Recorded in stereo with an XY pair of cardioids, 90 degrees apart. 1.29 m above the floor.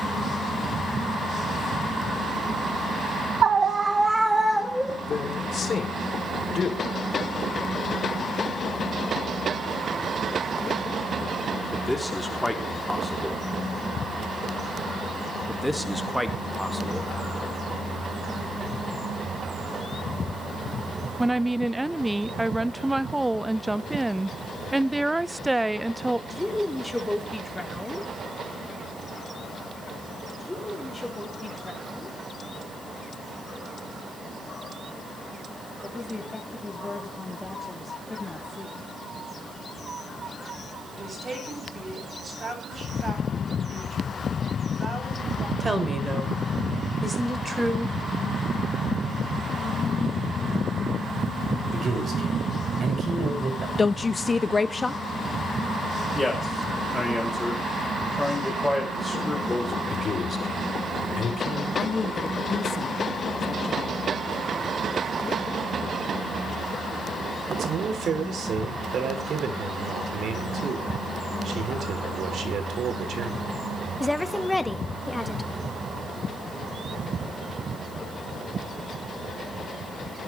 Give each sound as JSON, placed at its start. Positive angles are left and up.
{"t": 3.4, "sound": "a scream", "azimuth_deg": -55, "distance_m": 1.0}
{"t": 5.1, "sound": "a man speaking", "azimuth_deg": 50, "distance_m": 5.0}
{"t": 11.7, "sound": "a man speaking", "azimuth_deg": 10, "distance_m": 4.0}
{"t": 15.5, "sound": "a man speaking", "azimuth_deg": 0, "distance_m": 2.0}
{"t": 21.2, "sound": "a woman speaking", "azimuth_deg": -10, "distance_m": 0.6}
{"t": 26.3, "sound": "a woman speaking", "azimuth_deg": 15, "distance_m": 4.0}
{"t": 30.4, "sound": "a woman speaking", "azimuth_deg": 15, "distance_m": 5.0}
{"t": 35.8, "sound": "a woman speaking", "azimuth_deg": 25, "distance_m": 3.5}
{"t": 40.9, "sound": "a woman speaking", "azimuth_deg": -30, "distance_m": 9.5}
{"t": 45.6, "sound": "a woman speaking", "azimuth_deg": -20, "distance_m": 4.0}
{"t": 51.7, "sound": "a man speaking", "azimuth_deg": -50, "distance_m": 7.0}
{"t": 53.8, "sound": "a woman speaking", "azimuth_deg": 30, "distance_m": 0.6}
{"t": 56.1, "sound": "a man speaking", "azimuth_deg": 5, "distance_m": 4.5}
{"t": 59.9, "sound": "a man speaking", "azimuth_deg": 50, "distance_m": 6.5}
{"t": 61.8, "sound": "a woman speaking", "azimuth_deg": 45, "distance_m": 2.0}
{"t": 67.5, "sound": "a man speaking", "azimuth_deg": -65, "distance_m": 3.5}
{"t": 74.0, "sound": "a woman speaking", "azimuth_deg": 15, "distance_m": 1.6}